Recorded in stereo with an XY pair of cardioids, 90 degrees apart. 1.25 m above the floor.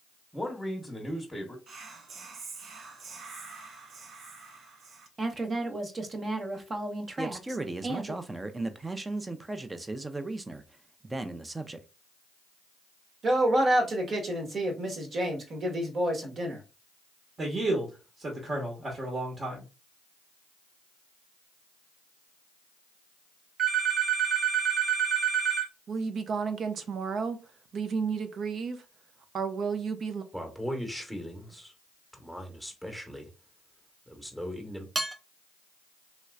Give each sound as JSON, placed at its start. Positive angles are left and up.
{"t": 0.3, "sound": "a man speaking", "azimuth_deg": 5, "distance_m": 1.1}
{"t": 1.7, "sound": "whispering", "azimuth_deg": -65, "distance_m": 0.8}
{"t": 5.2, "sound": "a woman speaking", "azimuth_deg": -35, "distance_m": 0.9}
{"t": 7.2, "sound": "a man speaking", "azimuth_deg": -20, "distance_m": 0.6}
{"t": 13.2, "sound": "a man speaking", "azimuth_deg": -55, "distance_m": 1.3}
{"t": 17.4, "sound": "a man speaking", "azimuth_deg": -40, "distance_m": 1.2}
{"t": 23.6, "sound": "a phone ringing", "azimuth_deg": -65, "distance_m": 1.1}
{"t": 25.9, "sound": "a woman speaking", "azimuth_deg": -60, "distance_m": 0.6}
{"t": 30.3, "sound": "a man speaking", "azimuth_deg": -10, "distance_m": 1.2}
{"t": 35.0, "sound": "dishes clattering", "azimuth_deg": -20, "distance_m": 0.6}